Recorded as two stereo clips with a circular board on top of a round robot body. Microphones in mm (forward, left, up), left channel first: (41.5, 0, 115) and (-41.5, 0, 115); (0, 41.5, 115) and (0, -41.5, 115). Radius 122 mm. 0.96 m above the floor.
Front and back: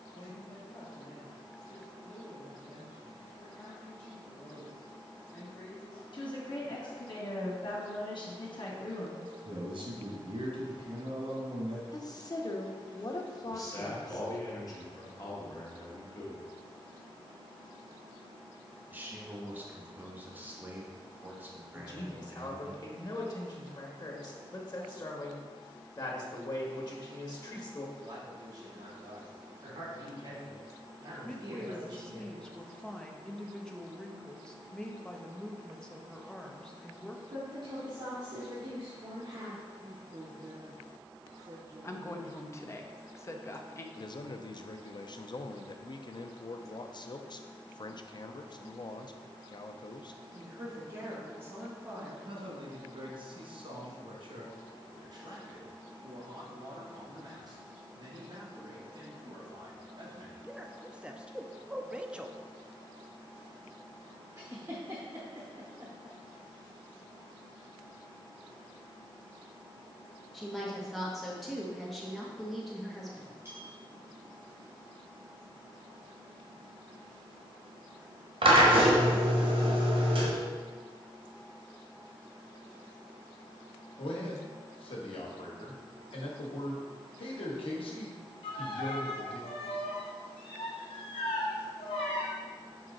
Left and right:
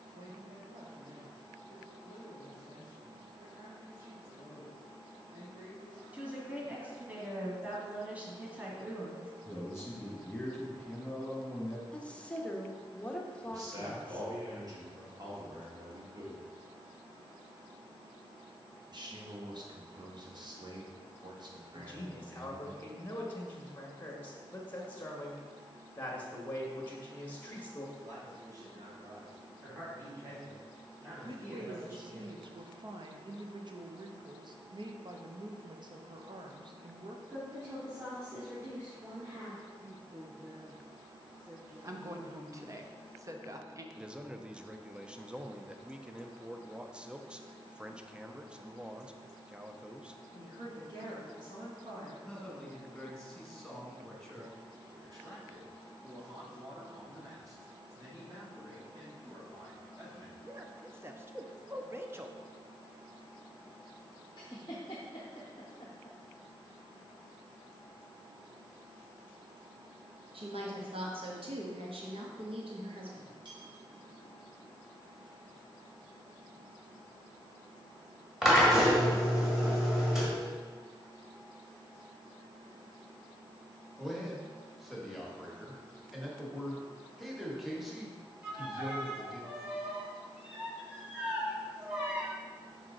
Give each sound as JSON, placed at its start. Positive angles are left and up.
{"t": 0.1, "sound": "a woman speaking", "azimuth_deg": -60, "distance_m": 2.0}
{"t": 6.1, "sound": "a woman speaking", "azimuth_deg": -20, "distance_m": 1.8}
{"t": 9.4, "sound": "a man speaking", "azimuth_deg": 180, "distance_m": 1.6}
{"t": 11.9, "sound": "a woman speaking", "azimuth_deg": 15, "distance_m": 1.1}
{"t": 13.4, "sound": "a man speaking", "azimuth_deg": -45, "distance_m": 1.9}
{"t": 18.9, "sound": "a man speaking", "azimuth_deg": -110, "distance_m": 1.5}
{"t": 21.7, "sound": "a man speaking", "azimuth_deg": 25, "distance_m": 1.4}
{"t": 28.0, "sound": "a man speaking", "azimuth_deg": -135, "distance_m": 2.5}
{"t": 29.6, "sound": "a man speaking", "azimuth_deg": -145, "distance_m": 2.5}
{"t": 31.2, "sound": "a woman speaking", "azimuth_deg": -80, "distance_m": 0.9}
{"t": 37.3, "sound": "a woman speaking", "azimuth_deg": -150, "distance_m": 1.8}
{"t": 39.8, "sound": "a woman speaking", "azimuth_deg": -140, "distance_m": 1.0}
{"t": 41.8, "sound": "a woman speaking", "azimuth_deg": -50, "distance_m": 0.9}
{"t": 44.0, "sound": "a man speaking", "azimuth_deg": -10, "distance_m": 0.6}
{"t": 50.3, "sound": "a woman speaking", "azimuth_deg": -115, "distance_m": 2.5}
{"t": 52.2, "sound": "a man speaking", "azimuth_deg": 180, "distance_m": 1.8}
{"t": 54.9, "sound": "a man speaking", "azimuth_deg": -140, "distance_m": 2.0}
{"t": 60.4, "sound": "a man speaking", "azimuth_deg": -110, "distance_m": 0.8}
{"t": 64.4, "sound": "a giggle", "azimuth_deg": 130, "distance_m": 0.6}
{"t": 70.3, "sound": "a woman speaking", "azimuth_deg": -90, "distance_m": 1.1}
{"t": 73.5, "sound": "a bell", "azimuth_deg": -115, "distance_m": 2.0}
{"t": 78.4, "sound": "a drill", "azimuth_deg": -175, "distance_m": 1.5}
{"t": 84.0, "sound": "a man speaking", "azimuth_deg": 0, "distance_m": 1.3}
{"t": 88.4, "sound": "a violin", "azimuth_deg": -10, "distance_m": 0.9}